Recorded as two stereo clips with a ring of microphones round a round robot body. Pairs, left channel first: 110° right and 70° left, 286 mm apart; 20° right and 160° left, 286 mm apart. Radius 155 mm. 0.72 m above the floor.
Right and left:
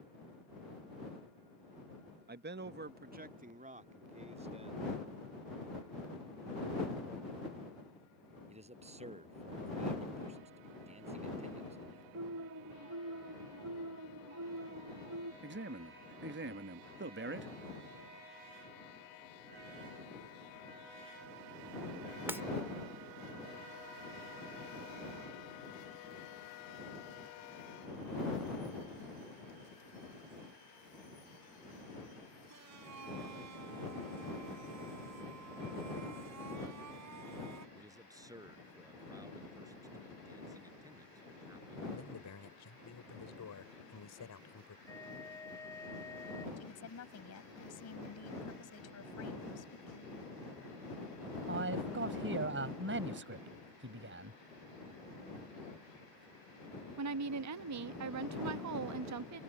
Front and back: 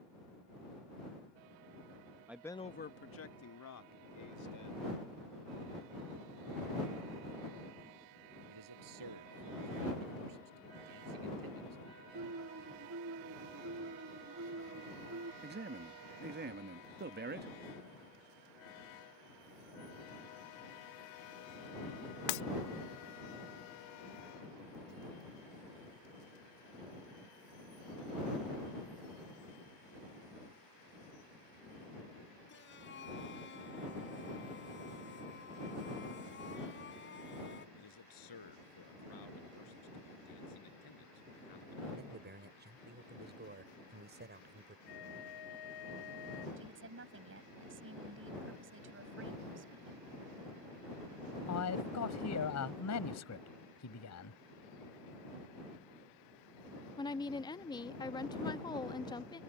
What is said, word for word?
I bent over a projecting rock and gazed at. It is absurd for persons to dance and activities. Examine them. Examine them. They'll bear it. Absurd for a crowd of persons to be dancing attendants. Then the baronet gently opened his door, and we set out in pursuit. Jean said nothing yet, seeming indeed purposely to refrain from speaking. I've got here a manuscript, he began. When I meet an enemy, I run to my hole and jump in.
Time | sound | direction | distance
2.3 | a man speaking | 80° left | ?
8.5 | a man speaking | 135° left | ?
12.1 | an alarm | 105° left | ?
15.4 | a man speaking | 110° left | ?
22.3 | breaking glass | 15° right | ?
32.5 | a shout | 30° left | ?
37.8 | a man speaking | 10° right | ?
41.9 | a man speaking | 145° right | ?
44.9 | a flute | 30° right | ?
46.6 | a woman speaking | 150° right | ?
51.5 | a man speaking | 15° left | ?
57.0 | a woman speaking | 50° left | ?